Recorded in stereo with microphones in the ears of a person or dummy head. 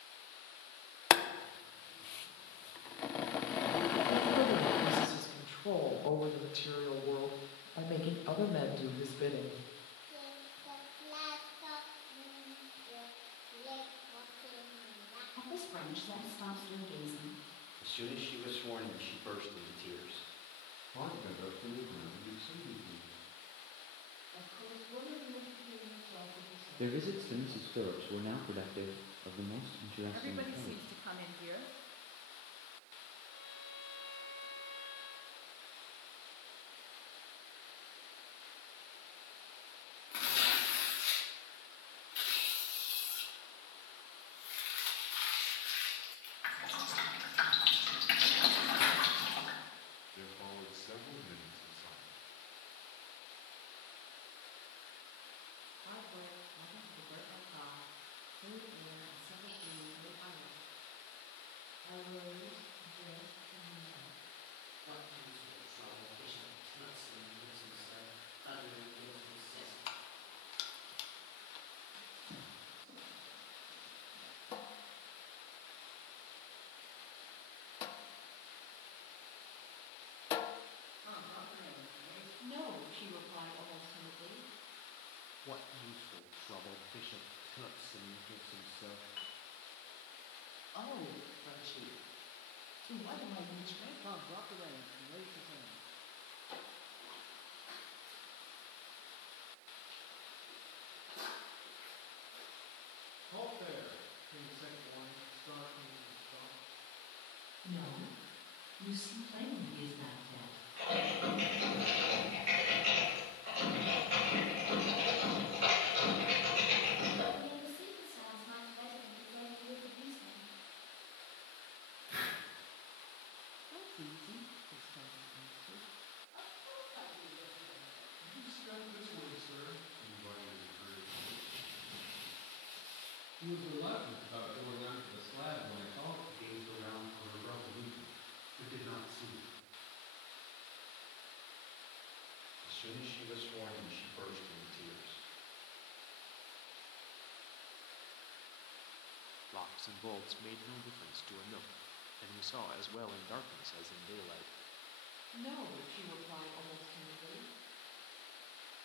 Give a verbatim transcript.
Jesus' control over the material world by making other men do his bidding. At this branch, Zeb stops doing gazing. As soon as she was sworn in, she burst into tears. What could have Their visits to Missus Phillips were now productive of the most interesting Everybody kind. Seems to come in here. There followed several minutes of silence. Hard work, nothing to the dirt like God, food, air, and several things made iron. I rose, dressed, and moved out. What news was the son of Bishop Knudsen using sir, other than guilty system? No, she replied almost timidly. What useful trouble Bishop Knudsen gives himself? Oh, Frenchie. To what am I reaching? Come, drop the reins and raise his hand. Halt there, King Second One, start into the stop. No, you see plainly he is not dead. He was reluctant about going onto the slab when I thought he gazed around for a revolution, but did not see it. As soon as she was sworn in, she burst into tears. Locks and bolts made no difference to a nook, and we saw as well in darkness as in daylight. No, she replied almost timidly.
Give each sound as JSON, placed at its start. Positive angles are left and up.
{"t": 1.1, "sound": "boiling", "side_deg": 25, "distance_m": 0.5}
{"t": 4.1, "sound": "a woman speaking", "side_deg": 70, "distance_m": 1.6}
{"t": 10.1, "sound": "singing", "side_deg": -25, "distance_m": 0.7}
{"t": 15.3, "sound": "a woman speaking", "side_deg": 45, "distance_m": 2.5}
{"t": 17.8, "sound": "a man speaking", "side_deg": 10, "distance_m": 2.5}
{"t": 20.9, "sound": "a man speaking", "side_deg": 35, "distance_m": 1.6}
{"t": 24.3, "sound": "a woman speaking", "side_deg": -85, "distance_m": 4.5}
{"t": 26.8, "sound": "a man speaking", "side_deg": -35, "distance_m": 0.5}
{"t": 30.1, "sound": "a woman speaking", "side_deg": -60, "distance_m": 0.6}
{"t": 33.3, "sound": "a violin", "side_deg": -65, "distance_m": 4.0}
{"t": 40.1, "sound": "tearing paper", "side_deg": 70, "distance_m": 1.8}
{"t": 46.4, "sound": "dripping", "side_deg": 85, "distance_m": 2.5}
{"t": 48.8, "sound": "breaking glass", "side_deg": 30, "distance_m": 2.5}
{"t": 50.1, "sound": "a man speaking", "side_deg": 80, "distance_m": 1.7}
{"t": 55.9, "sound": "a woman speaking", "side_deg": -55, "distance_m": 1.1}
{"t": 59.5, "sound": "a dropped coin", "side_deg": -65, "distance_m": 4.5}
{"t": 61.8, "sound": "a woman speaking", "side_deg": -65, "distance_m": 2.5}
{"t": 64.8, "sound": "a man speaking", "side_deg": -75, "distance_m": 3.5}
{"t": 69.9, "sound": "keys jangling", "side_deg": 40, "distance_m": 1.1}
{"t": 71.9, "sound": "a drawer", "side_deg": -45, "distance_m": 1.6}
{"t": 74.5, "sound": "a cupboard door", "side_deg": 35, "distance_m": 0.5}
{"t": 81.0, "sound": "a man speaking", "side_deg": -65, "distance_m": 3.0}
{"t": 82.4, "sound": "a woman speaking", "side_deg": -30, "distance_m": 1.6}
{"t": 85.5, "sound": "a man speaking", "side_deg": 20, "distance_m": 0.7}
{"t": 89.2, "sound": "a piano", "side_deg": 10, "distance_m": 1.2}
{"t": 90.7, "sound": "a woman speaking", "side_deg": 75, "distance_m": 2.0}
{"t": 94.0, "sound": "a man speaking", "side_deg": -25, "distance_m": 0.6}
{"t": 96.5, "sound": "footsteps", "side_deg": 10, "distance_m": 3.0}
{"t": 103.3, "sound": "a man speaking", "side_deg": -75, "distance_m": 1.3}
{"t": 107.6, "sound": "a woman speaking", "side_deg": -55, "distance_m": 3.5}
{"t": 110.8, "sound": "typing on a keyboard", "side_deg": -65, "distance_m": 3.0}
{"t": 117.3, "sound": "a woman speaking", "side_deg": -75, "distance_m": 3.0}
{"t": 122.1, "sound": "a hiss", "side_deg": -75, "distance_m": 4.0}
{"t": 123.7, "sound": "a woman speaking", "side_deg": -15, "distance_m": 0.7}
{"t": 126.3, "sound": "a woman speaking", "side_deg": -75, "distance_m": 3.0}
{"t": 128.2, "sound": "a man speaking", "side_deg": -70, "distance_m": 2.0}
{"t": 130.9, "sound": "crumpling", "side_deg": -40, "distance_m": 3.0}
{"t": 133.4, "sound": "a man speaking", "side_deg": -60, "distance_m": 4.0}
{"t": 136.3, "sound": "a man speaking", "side_deg": -85, "distance_m": 4.5}
{"t": 142.6, "sound": "a man speaking", "side_deg": 25, "distance_m": 2.5}
{"t": 149.5, "sound": "a man speaking", "side_deg": 50, "distance_m": 0.6}
{"t": 155.3, "sound": "a woman speaking", "side_deg": -10, "distance_m": 1.4}